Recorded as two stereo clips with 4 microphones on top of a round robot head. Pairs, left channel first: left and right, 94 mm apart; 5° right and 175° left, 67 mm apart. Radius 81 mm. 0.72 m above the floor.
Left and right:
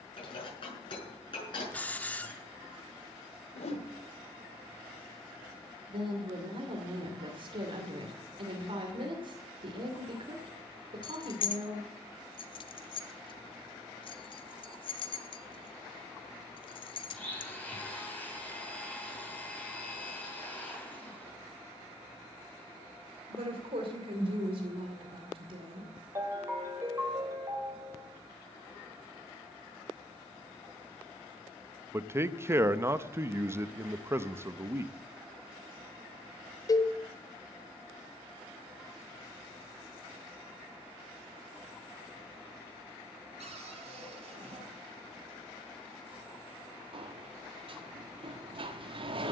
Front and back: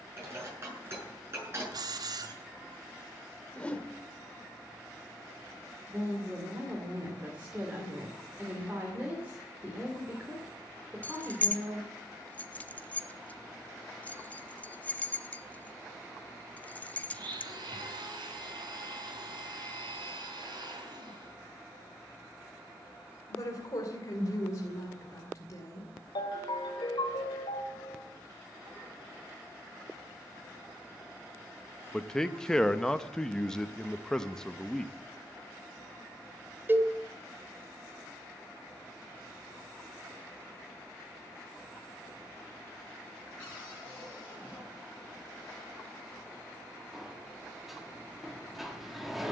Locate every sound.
0.2 s dishes clattering: 125° left, 7 m
1.7 s a hiss: 165° left, 1.4 m
3.5 s a whoosh: 65° left, 1.1 m
5.9 s a woman speaking: 115° right, 3 m
11.0 s keys jangling: 60° left, 0.9 m
17.1 s a blender: 165° left, 4 m
23.3 s a woman speaking: 55° right, 2.5 m
26.1 s a ringtone: 20° right, 3 m
31.9 s a man speaking: 75° right, 0.8 m
36.7 s a cowbell: 125° left, 1.4 m
43.4 s a cupboard door: 75° right, 5.5 m
46.9 s a sliding door: 100° right, 1.5 m